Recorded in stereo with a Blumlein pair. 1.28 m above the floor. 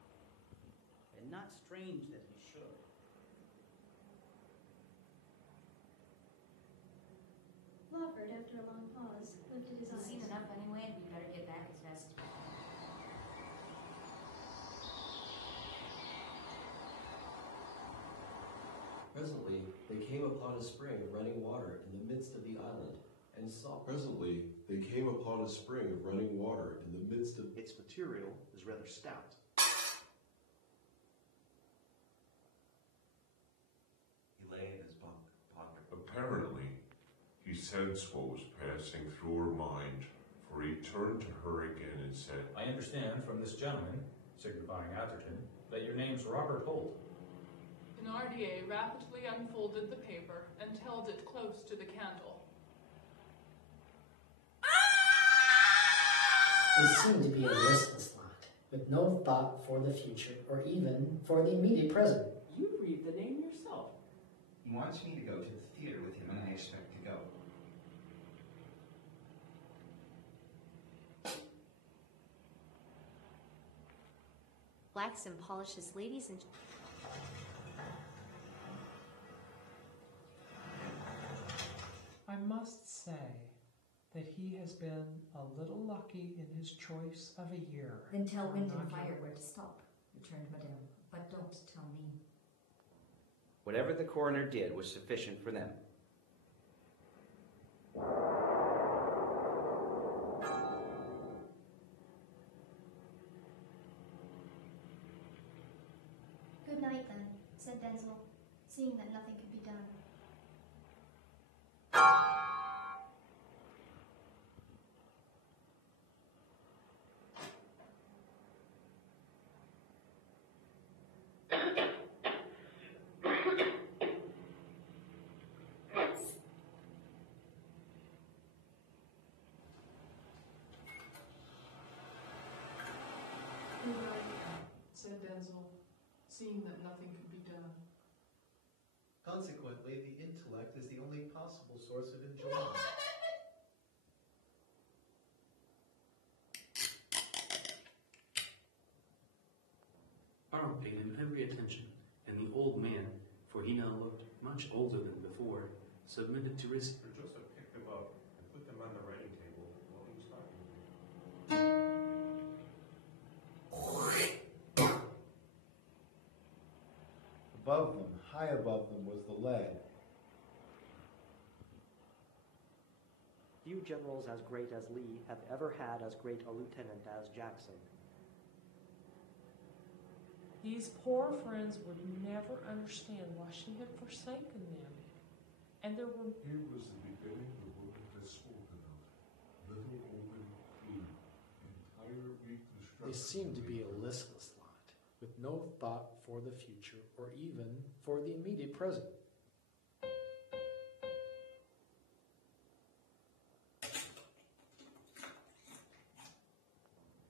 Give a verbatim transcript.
and not strange that he should. Lawford, after a long pause, lifted his eyes. He's seen enough anyway, and we better get back as fast as possible. Presently, they came upon a spring of running water in the midst of the island, and saw. Presently, they came upon a spring of running water in the midst of. Its material is rather stout. He lay in his bunk, pondering. Apparently, he sensed what was passing through her mind, for he turned to her again and said, I understand from this gentleman, signifying Atherton, that your name's Robert Holt. Thénardier rapidly unfolded the paper and held it close to the candle. They seemed to be a listless lot, with no thought for the future or even for the immediate present. You read the name yourself. He wants me to go to the theater with him, and I expect to go. Blacks and polishes ladies and... I must say that he has been a little lucky in his choice of a year. Then tell wind and fire where to stop, returned Madame, but don't tell me. Whatever the coroner did was sufficient for them. Good night, then, said Denzil, seeing that nothing could be done. Said Denzil, seeing that nothing could be done. Consequently, the intellect is the only possible source of enjoyment. Earl paid him every attention, and the old man, for he now looked much older than before, submitted to his... Sir Joseph picked them up and put them on the writing table while he was talking to me. Above them, high above them, was the lead. Few generals as great as Lee have ever had as great a lieutenant as Jackson. These poor friends would never understand why she had forsaken them. And there were... Here was the beginning the woman had spoken of. Little open food, entire reconstruction. They seemed to be a listless lot, with no thought for the future or even for the immediate present.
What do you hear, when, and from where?
1.1 s a man speaking: 30° right, 0.6 m; by 2.8 s 55° left, 1.9 m
7.9 s a woman speaking: 65° left, 1.5 m
9.8 s a woman speaking: 45° left, 1.6 m
12.2 s a bird: 65° left, 0.5 m
19.1 s a man speaking: 50° left, 1.4 m
23.9 s a man speaking: 50° left, 1.2 m
27.6 s a man speaking: 35° right, 0.6 m
29.6 s dishes clattering: 65° right, 0.7 m
34.4 s a man speaking: 60° right, 1.0 m
35.9 s a man speaking: 45° left, 1.2 m
42.5 s a man speaking: 50° left, 1.4 m
48.0 s a woman speaking: 40° left, 1.0 m
54.6 s a scream: 35° left, 1.1 m
56.8 s a man speaking: 60° left, 1.5 m
62.5 s a woman speaking: 60° left, 1.1 m
64.6 s a man speaking: 65° right, 1.0 m
71.2 s a snare drum: 20° right, 0.8 m
75.0 s a woman speaking: straight ahead, 0.5 m
76.5 s a sliding door: 45° left, 1.4 m
82.3 s a woman speaking: 5° left, 0.8 m
88.1 s a woman speaking: 40° left, 1.5 m
93.7 s a man speaking: 30° right, 0.6 m
98.0 s an explosion: 50° left, 1.4 m
100.4 s a piano: 50° right, 0.7 m
106.7 s a woman speaking: 55° right, 1.0 m
111.9 s a piano: 15° right, 0.6 m
117.3 s crushing: 70° left, 1.7 m
121.5 s a cough: 35° right, 0.8 m
126.2 s cutlery clinking: 60° left, 1.3 m
129.6 s a microwave: 55° left, 1.1 m
133.8 s a woman speaking: 65° left, 1.7 m
139.2 s a man speaking: 70° right, 1.0 m
142.4 s laughter: 65° left, 1.3 m
146.5 s tape being pulled: 25° left, 0.6 m
150.5 s a man speaking: 65° right, 0.7 m
157.0 s a man speaking: 60° left, 1.7 m
161.5 s a guitar: 70° left, 1.0 m
163.7 s throat clearing: 65° right, 1.0 m
167.5 s a man speaking: 20° left, 0.9 m
173.7 s a man speaking: 20° right, 0.5 m
180.6 s a woman speaking: 5° left, 0.8 m
186.4 s a man speaking: 50° left, 1.5 m
193.0 s a man speaking: 25° left, 0.6 m
200.0 s a piano: 35° left, 0.5 m
203.8 s chewing: 65° left, 1.0 m